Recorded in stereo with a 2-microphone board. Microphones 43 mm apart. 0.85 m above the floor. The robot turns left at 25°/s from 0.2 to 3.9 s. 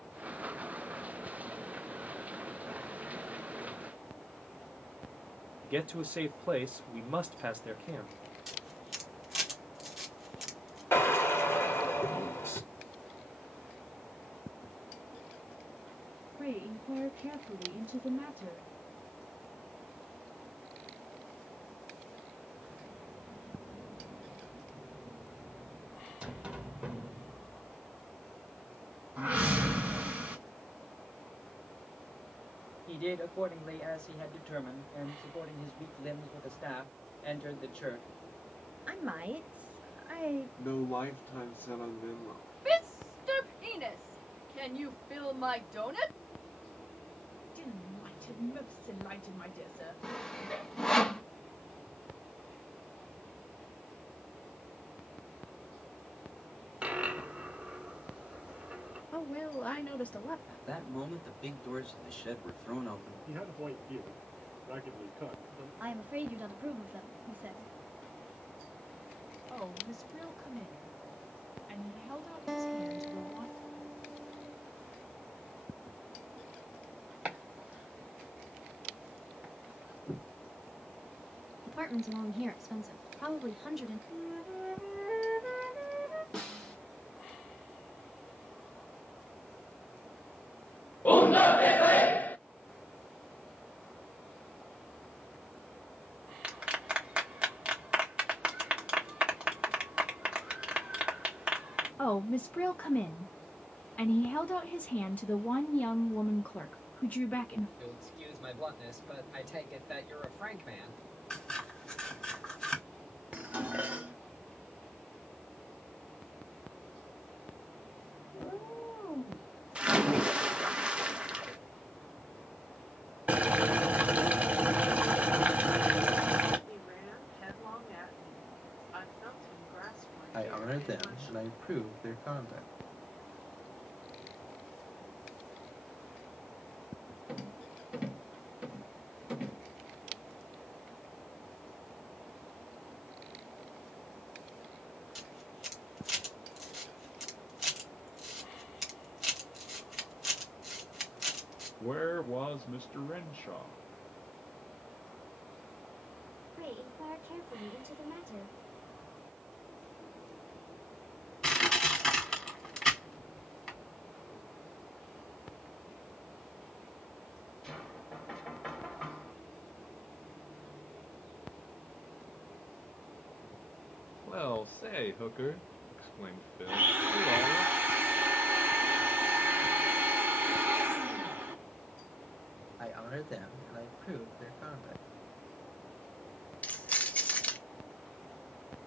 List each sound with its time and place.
5.6 s a man speaking: 30° right (ahead or behind), 1.0 m
8.5 s a camera shutter: 5° right (ahead or behind), 1.3 m
10.9 s a drill: 65° left (ahead or behind), 1.0 m
16.4 s a woman speaking: 45° right (ahead or behind), 1.9 m
22.6 s a sliding door: 30° right (ahead or behind), 0.9 m
29.2 s a whoosh: 40° right (ahead or behind), 2.5 m
32.9 s a man speaking: 20° left (ahead or behind), 1.8 m
38.9 s a woman speaking: 30° right (ahead or behind), 0.6 m
40.6 s a man speaking: 60° left (ahead or behind), 1.2 m
42.6 s a shout: 15° right (ahead or behind), 1.4 m
47.5 s a woman speaking: 35° left (ahead or behind), 1.1 m
50.0 s sawing: 15° left (ahead or behind), 0.5 m
56.8 s a dropped coin: 30° right (ahead or behind), 1.1 m
59.1 s a woman speaking: 35° left (ahead or behind), 0.6 m
60.5 s a man speaking: 15° left (ahead or behind), 2.5 m
63.3 s a man speaking: 35° right (ahead or behind), 1.6 m
65.8 s a woman speaking: 40° right (ahead or behind), 0.8 m
69.5 s a woman speaking: centre (ahead or behind), 1.0 m
72.5 s a guitar: centre (ahead or behind), 0.5 m
77.2 s chopping: 30° right (ahead or behind), 1.8 m
81.7 s a woman speaking: 5° right (ahead or behind), 1.0 m
84.1 s a flute: 5° right (ahead or behind), 1.9 m
86.3 s a snare drum: 10° left (ahead or behind), 1.9 m
91.0 s a shout: 45° left (ahead or behind), 0.5 m
96.4 s a clap: 25° right (ahead or behind), 1.7 m
102.0 s a woman speaking: 35° left (ahead or behind), 0.7 m
107.8 s a man speaking: 10° right (ahead or behind), 2 m
111.3 s scissors: 15° left (ahead or behind), 2.5 m
113.3 s dishes clattering: 35° right (ahead or behind), 1.1 m
118.3 s a cat meowing: 60° left (ahead or behind), 1.1 m
119.8 s a splash: 25° right (ahead or behind), 0.6 m
123.3 s boiling: 35° right (ahead or behind), 1.2 m
126.7 s a woman speaking: 15° left (ahead or behind), 2.5 m
130.3 s a man speaking: 20° right (ahead or behind), 1.7 m
137.3 s a rattle: 20° right (ahead or behind), 1.9 m
145.2 s a camera shutter: 5° right (ahead or behind), 1.6 m
151.8 s a man speaking: 35° left (ahead or behind), 0.7 m
156.6 s a woman speaking: 45° right (ahead or behind), 1.2 m
161.4 s crushing: 15° left (ahead or behind), 2.5 m
167.6 s knocking: 10° left (ahead or behind), 2.5 m
174.3 s a man speaking: 45° left (ahead or behind), 0.6 m
176.7 s a blender: 50° right (ahead or behind), 1.1 m
182.8 s a man speaking: 5° left (ahead or behind), 1.3 m
186.6 s keys jangling: 35° left (ahead or behind), 0.5 m